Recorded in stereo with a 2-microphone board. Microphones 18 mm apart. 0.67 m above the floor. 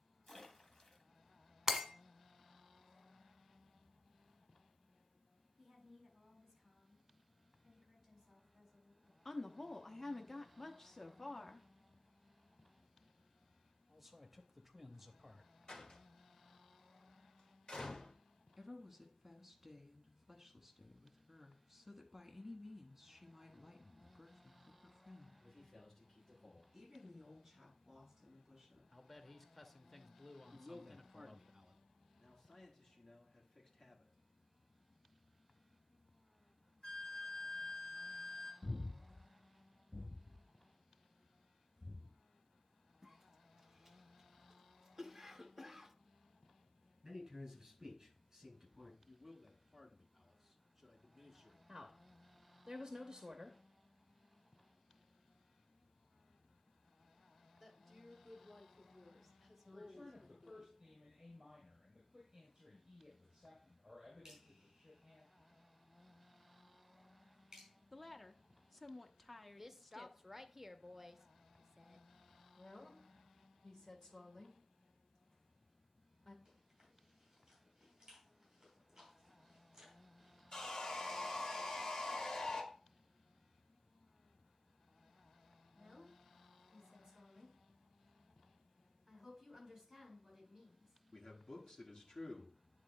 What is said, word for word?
On the whole, I haven't got much so far. Also, I took the twins apart. Ever was it fast day and a fleshless day with her, so that by any means she might lighten the burden of her friend. If he fails to keep the coal. Even the old chap lost in the bush. I'll bet he's cussing things blue on you something apart from Alan. Now, scientists, you know, have fixed habit. Many turns of speech seem to point. You will then pardon me, Alice. Should I diminish your... How? There was no disorder. That dear good wife of yours has the return of the first theme in A minor and the quick answer in E of the second are evidence that the ship hand. The latter, somewhat tired. This stops right here, boys, he said. Well, he said slowly. I... Understand what it means. We have books, it is true,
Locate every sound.
0.3 s a splash: 30° left (ahead or behind), 1.2 m
1.7 s breaking glass: 30° right (ahead or behind), 1.1 m
5.6 s a woman speaking: 10° right (ahead or behind), 4.5 m
9.2 s a woman speaking: 20° left (ahead or behind), 0.8 m
13.9 s a man speaking: 15° right (ahead or behind), 0.7 m
15.7 s a door slam: 75° left (ahead or behind), 1.5 m
18.6 s a woman speaking: 25° right (ahead or behind), 1.1 m
25.4 s a man speaking: 20° left (ahead or behind), 2.5 m
26.7 s a woman speaking: 20° right (ahead or behind), 5 m
28.9 s a man speaking: 15° left (ahead or behind), 0.8 m
30.5 s a man speaking: 35° right (ahead or behind), 0.9 m
32.2 s a man speaking: 30° left (ahead or behind), 1.7 m
36.8 s a flute: 35° left (ahead or behind), 1.9 m
38.6 s breathing: 30° right (ahead or behind), 2.5 m
43.0 s a cough: 25° right (ahead or behind), 0.7 m
47.0 s a man speaking: 35° right (ahead or behind), 4 m
49.1 s a man speaking: 5° right (ahead or behind), 0.9 m
51.7 s a woman speaking: 35° right (ahead or behind), 0.7 m
57.6 s a woman speaking: 10° left (ahead or behind), 1.7 m
59.6 s a woman speaking: 45° right (ahead or behind), 3 m
64.2 s dripping: 40° right (ahead or behind), 4.5 m
67.9 s a woman speaking: centre (ahead or behind), 0.5 m
69.6 s a woman speaking: 25° right (ahead or behind), 0.5 m
72.6 s a woman speaking: 35° left (ahead or behind), 2 m
76.5 s chewing: 25° right (ahead or behind), 4 m
80.5 s sawing: 65° left (ahead or behind), 1.5 m
85.7 s a woman speaking: 15° right (ahead or behind), 5 m
91.1 s a man speaking: 55° left (ahead or behind), 1.3 m